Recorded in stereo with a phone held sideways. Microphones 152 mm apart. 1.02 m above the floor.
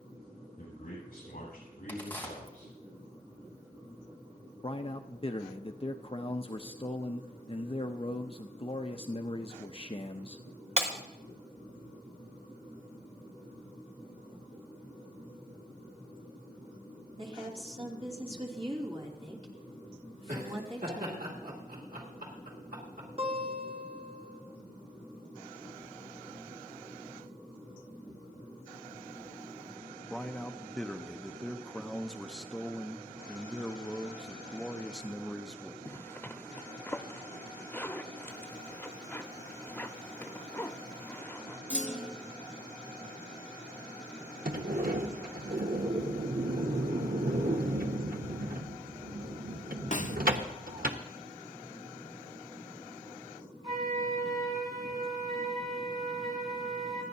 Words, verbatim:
The Greek starts reading themselves. Cried out bitterly that their crowns were stolen and their robes of glorious memories were shams. They have some business with you, I think, from what they told me. Cried out bitterly that their crowns were stolen and their robes of glorious memories were.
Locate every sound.
0.6 s a man speaking: 70° left (ahead or behind), 9.5 m; by 2.7 s 60° left (ahead or behind), 12 m
1.9 s a crack: 15° left (ahead or behind), 3.5 m
4.6 s a man speaking: 40° left (ahead or behind), 0.7 m
10.8 s breaking glass: 45° right (ahead or behind), 1.8 m
17.2 s a woman speaking: 35° right (ahead or behind), 2.5 m
20.3 s laughter: 70° right (ahead or behind), 2.5 m
23.2 s a guitar: 40° right (ahead or behind), 2.5 m
30.1 s a man speaking: 5° left (ahead or behind), 0.7 m
35.9 s a zipper: 15° left (ahead or behind), 0.6 m
41.7 s a clunk: 10° right (ahead or behind), 1.2 m
44.5 s a sliding door: 75° right (ahead or behind), 1.0 m
49.9 s a snare drum: 55° left (ahead or behind), 0.7 m
53.6 s a flute: 30° right (ahead or behind), 7.5 m